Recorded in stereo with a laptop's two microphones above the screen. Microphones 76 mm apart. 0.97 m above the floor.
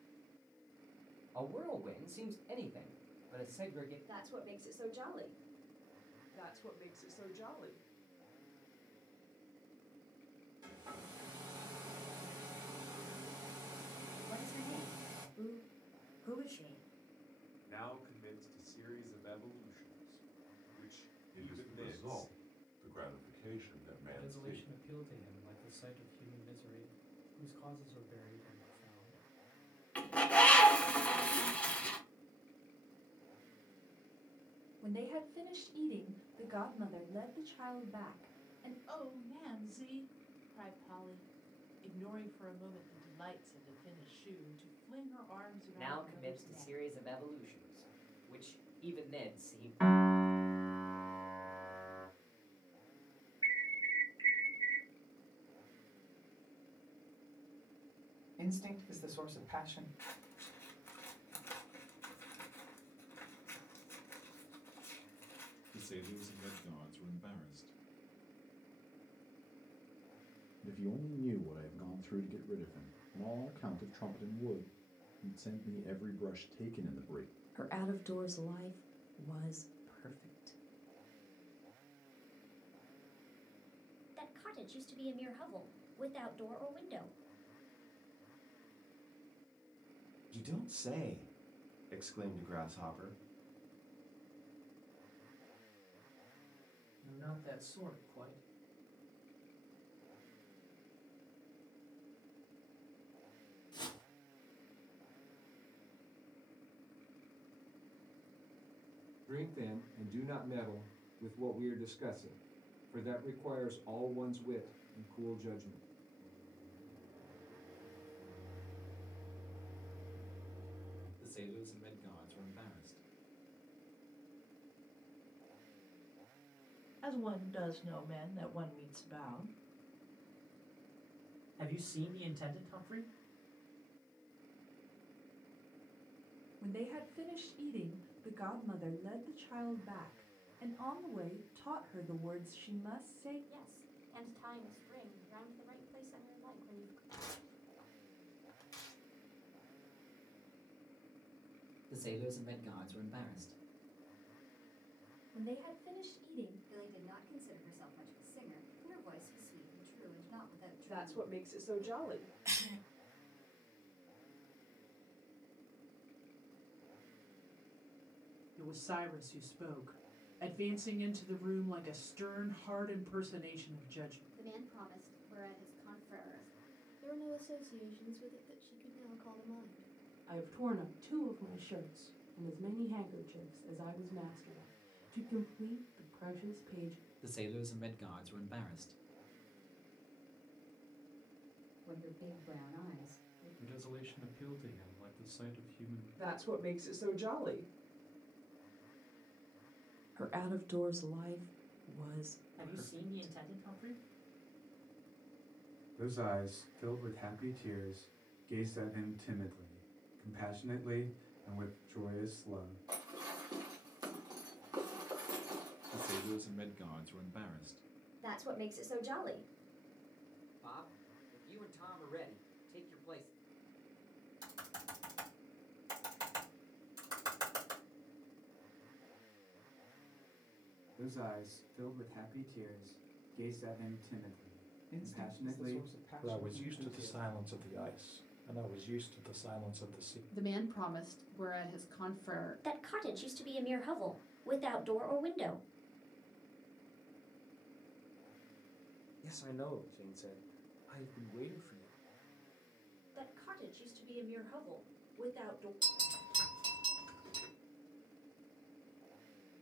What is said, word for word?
A whirlwind seems anything but a segregated... That's what makes it so jolly. That's what makes it so jolly. What's her name? Who? Who is she? Now commenced a series of evolutions, which it is the result, the gratification that man seeks. Evolution appealed to him like the sight of human misery, whose causes are buried and profound. When they had finished eating, the godmother led the child back. And oh, Nancy, cried Polly, ignoring for a moment the delights of the finished shoe, to fling her arms around now commenced a series of evolutions, which even then seemed... Instinct is the source of passion. The sailors and Red Guards were embarrassed. If you only knew what I have gone through to get rid of him, and all on account of Trumpeton Wood, he'd send me every brush taken in the brig. Her out-of-doors life was perfect. That cottage used to be a mere hovel, without door or window. You don't say, exclaimed a grasshopper. No, not that sort, quite. Drink then, and do not meddle with what we are discussing, for that requires all one's wit and cool judgment. The sailors and Red Guards were embarrassed. As one does know men that one meets about. Have you seen the intendant, Humphrey? When they had finished eating, the godmother led the child back, and on the way taught her the words she must say. Yes, and tying a string round the right place on your leg when you've... The sailors and Red Guards were embarrassed. When they had finished eating, Billy did not consider herself much of a singer, but her voice was sweet and true, and not without truth. That's what makes it so jolly. It was Cyrus who spoke, advancing into the room like a stern, hard impersonation of judgment. The man promised, whereat his confreres. There were no associations with it that she could now call to mind. I have torn up two of my shirts and as many handkerchiefs as I was master of, to complete the precious page. The sailors and Red Guards were embarrassed. What your big brown eyes. The desolation appealed to him like the sight of human... That's what makes it so jolly. Her out-of-doors life was... Have perfect. You seen the intendant, Humphrey? Those eyes, filled with happy tears, gazed at him timidly, compassionately, and with joyous love. The sailors and Red Guards were embarrassed. That's what makes it so jolly. Bob, if you and Tom are ready, take your place. Those eyes, filled with happy tears, gazed at him timidly, compassionately. But I was used to the silence of the ice, and I was used to the silence of the sea. The man promised, whereat his confrere... That cottage used to be a mere hovel, without door or window. Yes, I know, Jane said. I have been waiting for you. That cottage used to be a mere hovel, without door...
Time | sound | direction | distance
1.3 | a man speaking | 35° right (ahead or behind) | 1.0 m
4.1 | a woman speaking | 75° right (ahead or behind) | 1.6 m
6.3 | a woman speaking | 45° left (ahead or behind) | 0.6 m
10.6 | a hair dryer | 65° right (ahead or behind) | 1.1 m
14.3 | a woman speaking | 50° left (ahead or behind) | 0.8 m
17.7 | a man speaking | 50° left (ahead or behind) | 0.7 m
21.3 | a man speaking | 70° right (ahead or behind) | 1.8 m
24.1 | a man speaking | 30° left (ahead or behind) | 0.9 m
29.9 | a bird | 20° left (ahead or behind) | 0.5 m
34.8 | a woman speaking | 60° right (ahead or behind) | 0.9 m
38.9 | a woman speaking | 5° left (ahead or behind) | 0.8 m
45.8 | a man speaking | 15° left (ahead or behind) | 0.9 m
49.8 | a piano | 5° right (ahead or behind) | 1.1 m
53.4 | an alarm | 90° right | 0.8 m
58.4 | a man speaking | 70° right (ahead or behind) | 1.7 m
60.0 | scissors | 35° left (ahead or behind) | 0.6 m
65.7 | a man speaking | 5° left (ahead or behind) | 0.8 m
70.6 | a man speaking | 40° left (ahead or behind) | 0.5 m
77.5 | a woman speaking | 35° left (ahead or behind) | 0.5 m
84.2 | a woman speaking | centre (ahead or behind) | 1.0 m
90.3 | a man speaking | 15° right (ahead or behind) | 0.7 m
97.0 | a man speaking | 45° right (ahead or behind) | 1.5 m
103.7 | a whoosh | 75° left (ahead or behind) | 0.7 m
109.3 | a man speaking | 60° right (ahead or behind) | 1.9 m
116.2 | a microwave | 35° right (ahead or behind) | 0.7 m
121.2 | a man speaking | 25° left (ahead or behind) | 1.2 m
127.0 | a woman speaking | 15° left (ahead or behind) | 0.9 m
131.6 | a man speaking | 80° right | 1.5 m
136.6 | a woman speaking | 30° right (ahead or behind) | 0.6 m
143.5 | a woman speaking | 70° right (ahead or behind) | 1.7 m
147.1 | tearing paper | 50° left (ahead or behind) | 0.5 m
151.9 | a man speaking | 55° right (ahead or behind) | 1.6 m
155.3 | a woman speaking | 55° right (ahead or behind) | 1.9 m
156.7 | a woman speaking | 75° right (ahead or behind) | 1.5 m
160.9 | a woman speaking | 35° right (ahead or behind) | 1.0 m
162.4 | a cough | 40° right (ahead or behind) | 0.6 m
168.6 | a woman speaking | 40° right (ahead or behind) | 1.3 m
174.3 | a woman speaking | 40° right (ahead or behind) | 1.1 m
177.0 | a woman speaking | 20° left (ahead or behind) | 0.6 m
180.3 | a woman speaking | 60° right (ahead or behind) | 1.8 m
187.2 | a man speaking | 10° left (ahead or behind) | 0.5 m
191.8 | a woman speaking | 60° right (ahead or behind) | 1.8 m
193.6 | a man speaking | 15° left (ahead or behind) | 0.7 m
196.2 | a woman speaking | 60° right (ahead or behind) | 1.3 m
200.2 | a woman speaking | 30° right (ahead or behind) | 0.6 m
202.6 | a man speaking | 55° right (ahead or behind) | 1.9 m
206.0 | a man speaking | 70° right (ahead or behind) | 1.8 m
212.9 | dishes clattering | 60° right (ahead or behind) | 0.9 m
215.9 | a man speaking | 20° right (ahead or behind) | 0.7 m
218.2 | a woman speaking | 50° right (ahead or behind) | 1.2 m
220.6 | a man speaking | 30° left (ahead or behind) | 1.1 m
224.4 | typing on a keyboard | 65° right (ahead or behind) | 1.6 m
231.0 | a man speaking | 60° right (ahead or behind) | 2 m
234.9 | a man speaking | 40° left (ahead or behind) | 0.6 m
236.2 | a man speaking | 20° right (ahead or behind) | 0.8 m
240.3 | a woman speaking | 65° left (ahead or behind) | 0.7 m
242.6 | a woman speaking | centre (ahead or behind) | 0.7 m
249.2 | a man speaking | 45° left (ahead or behind) | 0.5 m
253.2 | a woman speaking | 60° right (ahead or behind) | 1.4 m
255.8 | a bell | 80° right | 1.4 m